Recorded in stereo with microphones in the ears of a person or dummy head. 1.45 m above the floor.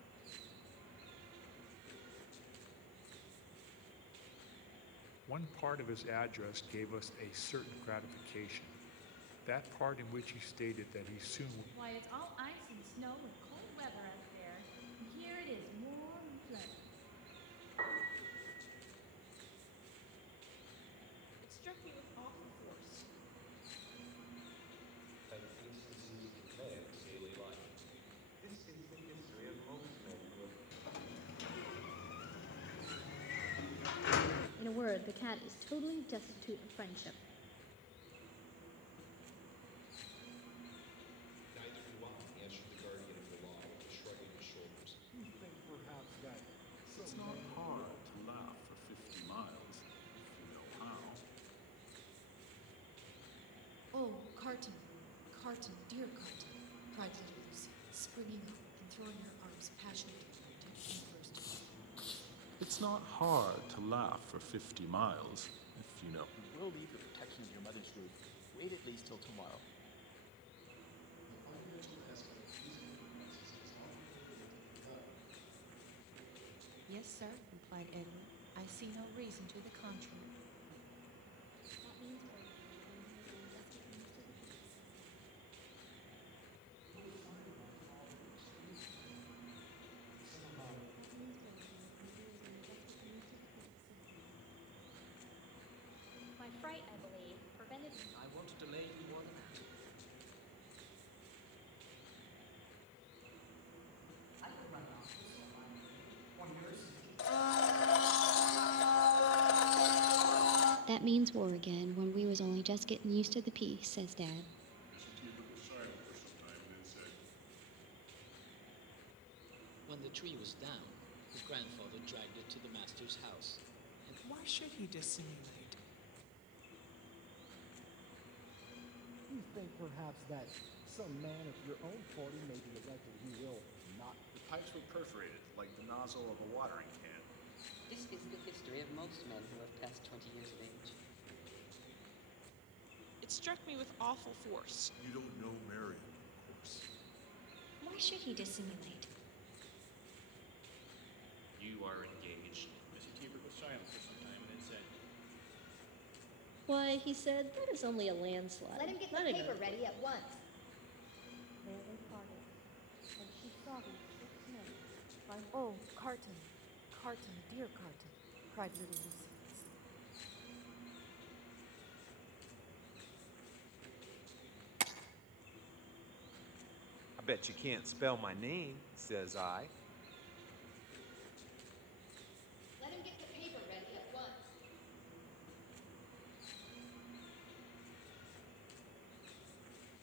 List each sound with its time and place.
5.3 s a man speaking: 55° left (ahead or behind), 0.9 m
11.7 s a woman speaking: 70° right (ahead or behind), 2 m
17.8 s a piano: 30° right (ahead or behind), 6.5 m
21.4 s a woman speaking: 45° left (ahead or behind), 1.6 m
25.3 s a man speaking: 10° right (ahead or behind), 6.5 m
28.4 s a man speaking: 15° right (ahead or behind), 4.5 m
30.7 s a sliding door: 55° left (ahead or behind), 0.9 m
34.6 s a woman speaking: 10° left (ahead or behind), 0.8 m
41.5 s a man speaking: 35° left (ahead or behind), 6.5 m
45.1 s a man speaking: centre (ahead or behind), 1.9 m
47.0 s a man speaking: 85° left, 2.0 m
53.9 s a woman speaking: 65° right (ahead or behind), 2.5 m
60.6 s footsteps: 45° left (ahead or behind), 2 m; by 63.6 s 10° right (ahead or behind), 4.5 m
62.6 s a man speaking: 75° right (ahead or behind), 1.0 m
66.4 s a man speaking: 25° left (ahead or behind), 1.2 m
71.3 s a man speaking: 85° right, 9 m
76.9 s a woman speaking: 50° right (ahead or behind), 1.5 m
81.8 s a woman speaking: 30° right (ahead or behind), 3.5 m
86.9 s a man speaking: 20° right (ahead or behind), 9.5 m
91.0 s a woman speaking: 50° right (ahead or behind), 1.9 m
96.4 s a woman speaking: 5° left (ahead or behind), 3 m
98.1 s a man speaking: 85° right, 2.5 m
104.4 s a man speaking: 40° right (ahead or behind), 8.5 m
107.2 s a blender: 65° left (ahead or behind), 2 m
110.9 s a woman speaking: 30° right (ahead or behind), 0.5 m
114.9 s a man speaking: 65° right (ahead or behind), 3.5 m
119.9 s a man speaking: 45° right (ahead or behind), 1.4 m
124.2 s a woman speaking: 75° left (ahead or behind), 1.2 m
129.3 s a man speaking: 20° right (ahead or behind), 0.8 m
134.3 s a man speaking: 65° right (ahead or behind), 2 m
137.9 s a man speaking: 30° left (ahead or behind), 3 m
143.2 s a woman speaking: 65° right (ahead or behind), 0.6 m
145.0 s a man speaking: 80° left, 1.6 m
147.8 s a woman speaking: 40° right (ahead or behind), 2.5 m
151.5 s a man speaking: 75° right (ahead or behind), 3 m
152.9 s a man speaking: 45° right (ahead or behind), 2 m
156.7 s a woman speaking: 35° right (ahead or behind), 0.6 m
158.8 s a woman speaking: 40° left (ahead or behind), 1.2 m
161.6 s a woman speaking: 5° right (ahead or behind), 3 m
165.5 s a woman speaking: 15° right (ahead or behind), 0.8 m
168.6 s keys jangling: 85° right, 3 m
174.8 s tapping: 25° right (ahead or behind), 1.0 m
177.2 s a man speaking: 15° right (ahead or behind), 0.6 m
182.8 s a woman speaking: 35° left (ahead or behind), 5.5 m